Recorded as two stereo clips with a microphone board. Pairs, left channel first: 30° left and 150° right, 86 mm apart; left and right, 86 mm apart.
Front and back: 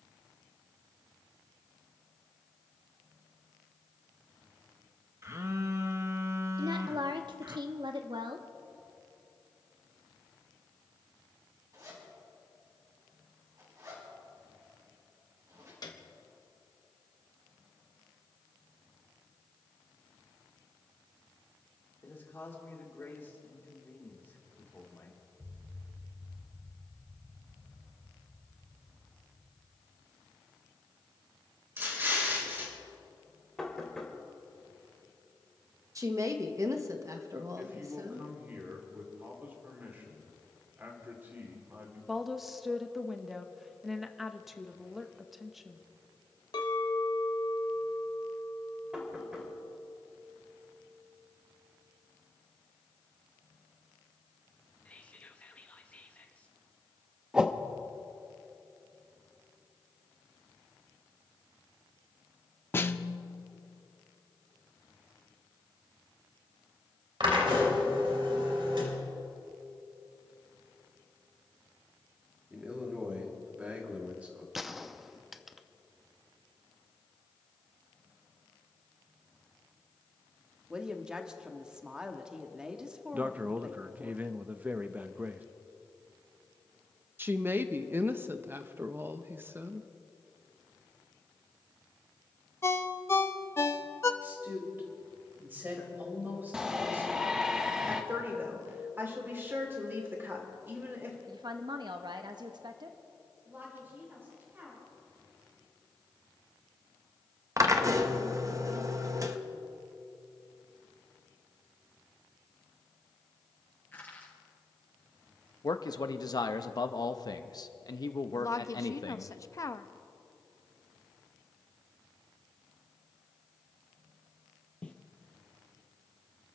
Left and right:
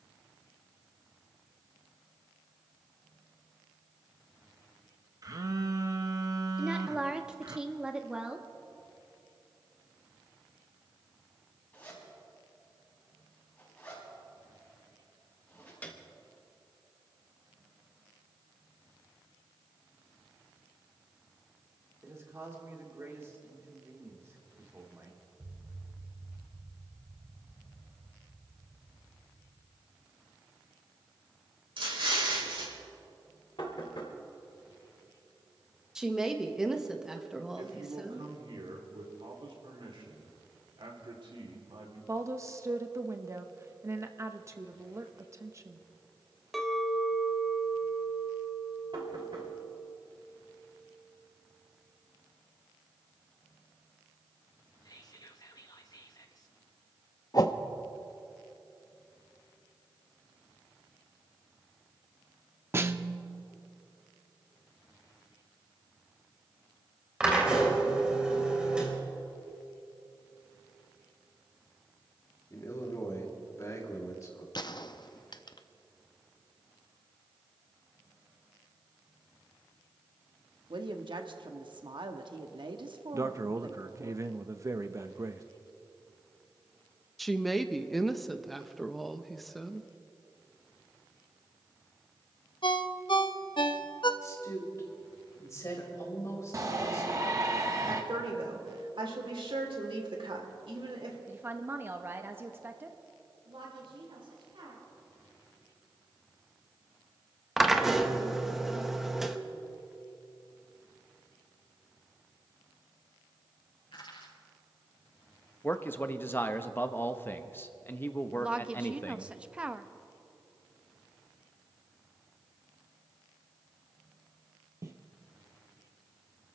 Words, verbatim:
Nat Alaric, the king, love it well. It has caused me the greatest inconvenience, he told Mike. She may be innocent after all, he said. If you will come here, with Papa's permission, after tea, I... Baldo stood at the window in an attitude of alert attention. In Illinois, the bag limits on... William judged from the smile that he had made his form. Doctor Oldacre gave in with a very bad grade. She may be innocent after all, he said. Stooped and said almost at thirty, though, I shall be sure to leave the cup, even if... Did you find the money all right, as you expected? Why did you know such power? Work is what he desires above all things, and he will work at anything. Why did you know such power?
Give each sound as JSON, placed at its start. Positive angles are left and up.
{"t": 5.2, "sound": "a phone buzzing", "azimuth_deg": -110, "distance_m": 0.8}
{"t": 6.6, "sound": "a woman speaking", "azimuth_deg": -170, "distance_m": 1.2}
{"t": 11.7, "sound": "a zipper", "azimuth_deg": 160, "distance_m": 5.5}
{"t": 15.8, "sound": "a piano", "azimuth_deg": 25, "distance_m": 1.4}
{"t": 22.0, "sound": "a man speaking", "azimuth_deg": -35, "distance_m": 3.0}
{"t": 25.4, "sound": "an explosion", "azimuth_deg": -135, "distance_m": 3.5}
{"t": 31.8, "sound": "an explosion", "azimuth_deg": -85, "distance_m": 4.0}
{"t": 33.6, "sound": "knocking", "azimuth_deg": 115, "distance_m": 2.0}
{"t": 36.0, "sound": "a woman speaking", "azimuth_deg": -170, "distance_m": 1.2}
{"t": 37.6, "sound": "a man speaking", "azimuth_deg": -85, "distance_m": 2.5}
{"t": 42.1, "sound": "a woman speaking", "azimuth_deg": -65, "distance_m": 0.9}
{"t": 46.5, "sound": "a clink", "azimuth_deg": 0, "distance_m": 1.9}
{"t": 48.9, "sound": "knocking", "azimuth_deg": -70, "distance_m": 2.5}
{"t": 54.9, "sound": "whispering", "azimuth_deg": 100, "distance_m": 1.3}
{"t": 57.3, "sound": "a whoosh", "azimuth_deg": 130, "distance_m": 0.8}
{"t": 62.7, "sound": "a snare drum", "azimuth_deg": -30, "distance_m": 0.5}
{"t": 67.2, "sound": "a drill", "azimuth_deg": -170, "distance_m": 3.0}
{"t": 72.5, "sound": "a man speaking", "azimuth_deg": 135, "distance_m": 2.5}
{"t": 74.5, "sound": "a gunshot", "azimuth_deg": 120, "distance_m": 0.6}
{"t": 80.7, "sound": "a woman speaking", "azimuth_deg": -70, "distance_m": 1.1}
{"t": 83.1, "sound": "a man speaking", "azimuth_deg": -95, "distance_m": 0.6}
{"t": 87.2, "sound": "a woman speaking", "azimuth_deg": 175, "distance_m": 0.7}
{"t": 92.6, "sound": "a ringtone", "azimuth_deg": 85, "distance_m": 0.7}
{"t": 94.2, "sound": "a woman speaking", "azimuth_deg": 140, "distance_m": 4.5}
{"t": 96.5, "sound": "a shout", "azimuth_deg": -70, "distance_m": 0.9}
{"t": 97.9, "sound": "a woman speaking", "azimuth_deg": -85, "distance_m": 3.0}
{"t": 101.3, "sound": "a woman speaking", "azimuth_deg": -150, "distance_m": 0.8}
{"t": 103.5, "sound": "a woman speaking", "azimuth_deg": -85, "distance_m": 5.0}
{"t": 107.6, "sound": "a drill", "azimuth_deg": -175, "distance_m": 0.9}
{"t": 113.9, "sound": "crushing", "azimuth_deg": 95, "distance_m": 4.5}
{"t": 115.6, "sound": "a man speaking", "azimuth_deg": 35, "distance_m": 0.8}
{"t": 118.4, "sound": "a woman speaking", "azimuth_deg": -15, "distance_m": 0.6}
{"t": 124.8, "sound": "footsteps", "azimuth_deg": -45, "distance_m": 1.4}